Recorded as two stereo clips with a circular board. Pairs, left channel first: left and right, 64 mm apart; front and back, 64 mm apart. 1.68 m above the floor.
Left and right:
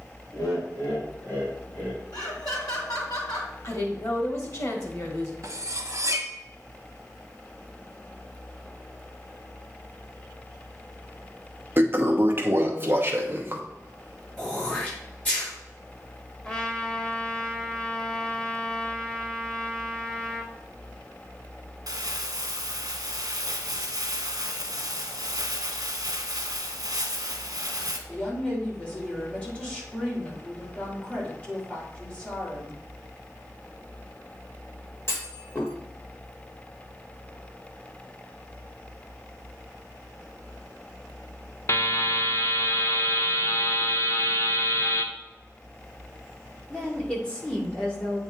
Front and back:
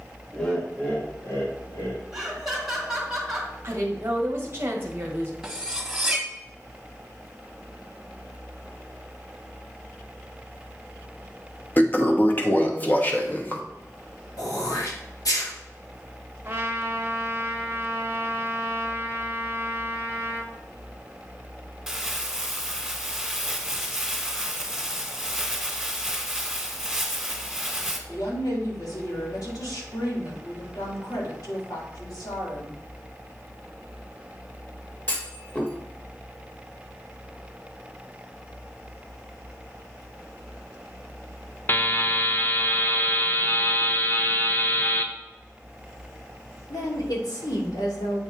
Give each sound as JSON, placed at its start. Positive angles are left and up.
{"t": 0.3, "sound": "laughter", "azimuth_deg": 80, "distance_m": 2.5}
{"t": 2.1, "sound": "laughter", "azimuth_deg": 95, "distance_m": 2.5}
{"t": 3.6, "sound": "a woman speaking", "azimuth_deg": 125, "distance_m": 1.9}
{"t": 5.4, "sound": "cutlery clinking", "azimuth_deg": -100, "distance_m": 1.3}
{"t": 11.8, "sound": "a toilet flushing", "azimuth_deg": -50, "distance_m": 0.9}
{"t": 14.4, "sound": "throat clearing", "azimuth_deg": 20, "distance_m": 4.5}
{"t": 16.4, "sound": "a trumpet", "azimuth_deg": 150, "distance_m": 1.2}
{"t": 21.9, "sound": "crumpling", "azimuth_deg": -95, "distance_m": 1.4}
{"t": 28.1, "sound": "a woman speaking", "azimuth_deg": 20, "distance_m": 3.5}
{"t": 35.1, "sound": "a clunk", "azimuth_deg": 60, "distance_m": 2.0}
{"t": 41.7, "sound": "a buzzer", "azimuth_deg": 50, "distance_m": 0.7}
{"t": 46.7, "sound": "a woman speaking", "azimuth_deg": 15, "distance_m": 2.5}